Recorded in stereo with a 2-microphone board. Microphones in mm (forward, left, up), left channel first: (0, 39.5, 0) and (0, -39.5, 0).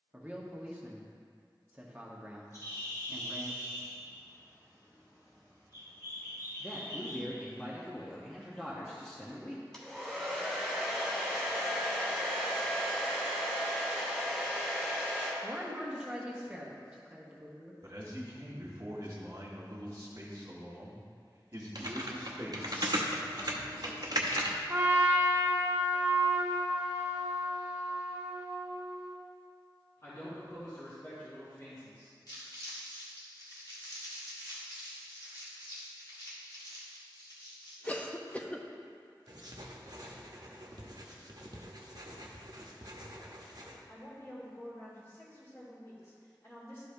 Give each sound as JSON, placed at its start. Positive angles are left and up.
{"t": 0.1, "sound": "a man speaking", "side_deg": -15, "distance_m": 1.1}
{"t": 2.5, "sound": "a bird", "side_deg": 45, "distance_m": 2.0}
{"t": 6.6, "sound": "a man speaking", "side_deg": 10, "distance_m": 0.9}
{"t": 9.7, "sound": "a hair dryer", "side_deg": 5, "distance_m": 1.5}
{"t": 15.4, "sound": "a woman speaking", "side_deg": -10, "distance_m": 1.1}
{"t": 17.8, "sound": "a man speaking", "side_deg": -45, "distance_m": 1.6}
{"t": 21.8, "sound": "typing on a keyboard", "side_deg": -50, "distance_m": 0.7}
{"t": 24.7, "sound": "a trumpet", "side_deg": -25, "distance_m": 1.1}
{"t": 30.0, "sound": "a man speaking", "side_deg": 40, "distance_m": 2.0}
{"t": 32.3, "sound": "crumpling", "side_deg": 55, "distance_m": 1.6}
{"t": 37.9, "sound": "a cough", "side_deg": 20, "distance_m": 0.6}
{"t": 39.3, "sound": "writing", "side_deg": -55, "distance_m": 0.9}
{"t": 43.9, "sound": "a woman speaking", "side_deg": 30, "distance_m": 2.0}